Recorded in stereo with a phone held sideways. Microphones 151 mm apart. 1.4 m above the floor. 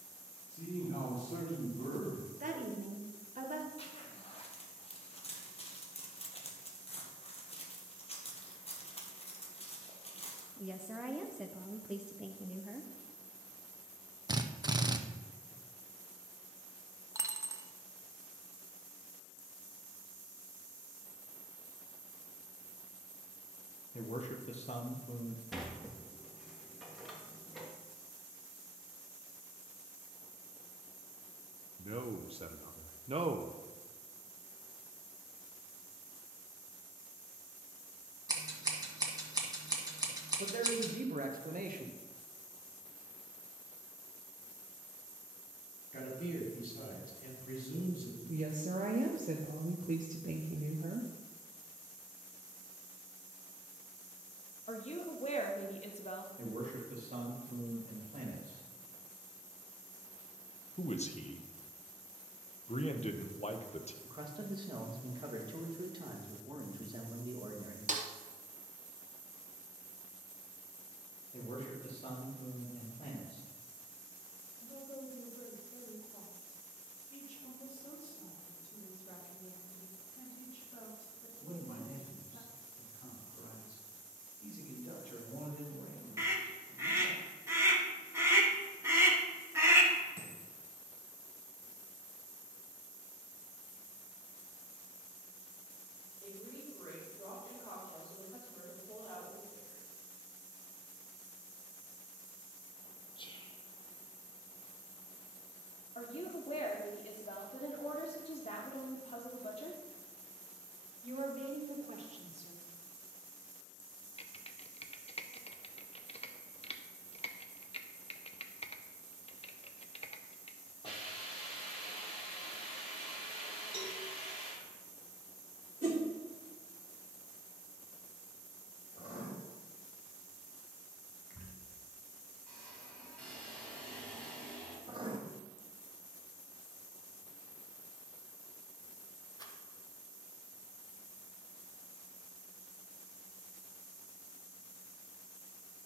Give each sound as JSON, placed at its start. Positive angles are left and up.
{"t": 0.5, "sound": "a man speaking", "side_deg": 45, "distance_m": 2.5}
{"t": 2.4, "sound": "a woman speaking", "side_deg": -65, "distance_m": 1.3}
{"t": 3.8, "sound": "a zipper", "side_deg": 45, "distance_m": 1.4}
{"t": 10.6, "sound": "a woman speaking", "side_deg": -5, "distance_m": 0.6}
{"t": 14.3, "sound": "a drill", "side_deg": -30, "distance_m": 0.5}
{"t": 17.1, "sound": "a dropped coin", "side_deg": -20, "distance_m": 0.7}
{"t": 23.9, "sound": "a man speaking", "side_deg": 50, "distance_m": 1.0}
{"t": 25.5, "sound": "a sliding door", "side_deg": 0, "distance_m": 1.4}
{"t": 31.8, "sound": "a man speaking", "side_deg": -45, "distance_m": 0.5}
{"t": 38.3, "sound": "scissors", "side_deg": -30, "distance_m": 1.7}
{"t": 40.4, "sound": "a man speaking", "side_deg": -80, "distance_m": 1.0}
{"t": 45.9, "sound": "a man speaking", "side_deg": 80, "distance_m": 3.5}
{"t": 48.2, "sound": "a woman speaking", "side_deg": -65, "distance_m": 0.8}
{"t": 54.7, "sound": "a woman speaking", "side_deg": 50, "distance_m": 0.9}
{"t": 56.4, "sound": "a man speaking", "side_deg": -75, "distance_m": 2.5}
{"t": 60.8, "sound": "a man speaking", "side_deg": 50, "distance_m": 0.8}
{"t": 64.0, "sound": "a man speaking", "side_deg": -30, "distance_m": 1.8}
{"t": 67.9, "sound": "a snare drum", "side_deg": -60, "distance_m": 1.1}
{"t": 71.3, "sound": "a man speaking", "side_deg": 45, "distance_m": 3.5}
{"t": 74.6, "sound": "a woman speaking", "side_deg": 45, "distance_m": 3.5}
{"t": 81.4, "sound": "a man speaking", "side_deg": 70, "distance_m": 4.5}
{"t": 86.2, "sound": "a scream", "side_deg": -20, "distance_m": 2.0}
{"t": 90.2, "sound": "a dropped coin", "side_deg": 40, "distance_m": 2.0}
{"t": 96.2, "sound": "a woman speaking", "side_deg": 25, "distance_m": 4.0}
{"t": 103.2, "sound": "whispering", "side_deg": 35, "distance_m": 1.2}
{"t": 106.0, "sound": "a woman speaking", "side_deg": 55, "distance_m": 1.2}
{"t": 111.0, "sound": "a woman speaking", "side_deg": -50, "distance_m": 1.7}
{"t": 114.2, "sound": "typing on a keyboard", "side_deg": 45, "distance_m": 0.6}
{"t": 120.8, "sound": "a hiss", "side_deg": 40, "distance_m": 3.0}
{"t": 123.7, "sound": "a cowbell", "side_deg": -45, "distance_m": 2.5}
{"t": 125.8, "sound": "a whoosh", "side_deg": -60, "distance_m": 2.5}
{"t": 128.9, "sound": "writing", "side_deg": 70, "distance_m": 3.5}
{"t": 131.3, "sound": "a squeak", "side_deg": 10, "distance_m": 3.0}
{"t": 134.9, "sound": "writing", "side_deg": -35, "distance_m": 0.9}
{"t": 139.4, "sound": "a rattle", "side_deg": 30, "distance_m": 1.0}